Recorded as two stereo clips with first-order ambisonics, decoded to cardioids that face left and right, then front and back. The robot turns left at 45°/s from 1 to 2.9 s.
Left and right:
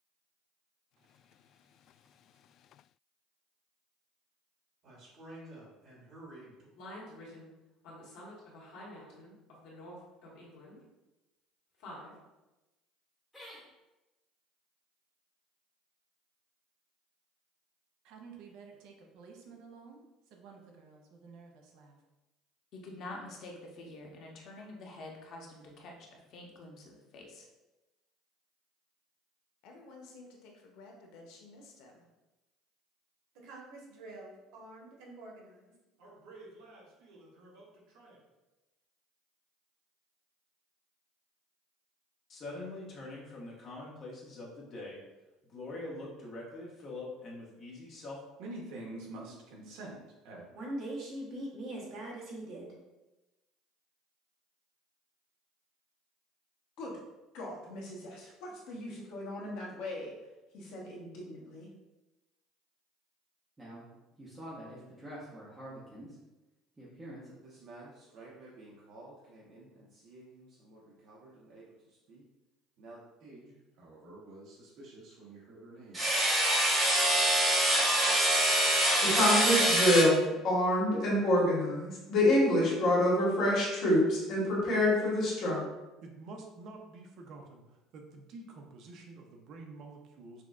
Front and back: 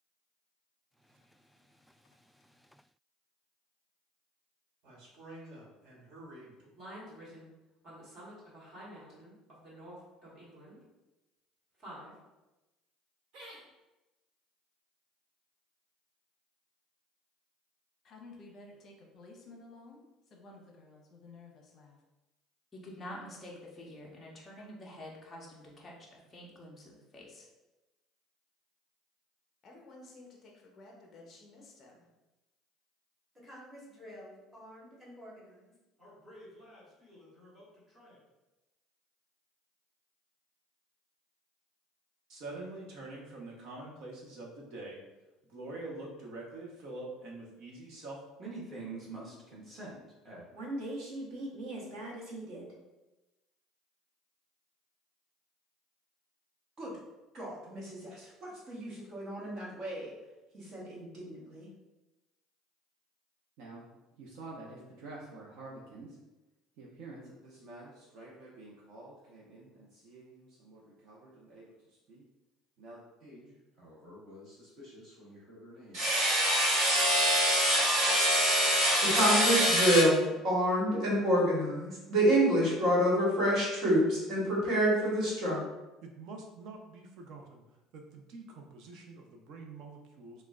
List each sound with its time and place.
4.8 s a man speaking: 140° right, 1.6 m
6.8 s a woman speaking: 115° left, 1.5 m
13.3 s laughter: 175° left, 1.2 m
18.1 s a woman speaking: 60° right, 0.7 m
22.7 s a woman speaking: 75° left, 0.6 m
29.6 s a woman speaking: 65° left, 0.7 m
33.4 s a woman speaking: 100° right, 1.2 m
36.0 s a man speaking: 90° right, 2.0 m
42.3 s a man speaking: 145° left, 1.0 m
48.4 s a man speaking: 110° right, 1.1 m
50.5 s a woman speaking: 140° right, 1.2 m
56.8 s a woman speaking: 120° left, 1.1 m
63.6 s a man speaking: 170° right, 0.6 m
67.4 s a man speaking: 130° right, 0.6 m
73.2 s a man speaking: 130° right, 1.2 m
75.9 s hammering: 160° right, 1.5 m
79.0 s a woman speaking: 135° left, 1.4 m
86.0 s a man speaking: 140° right, 0.6 m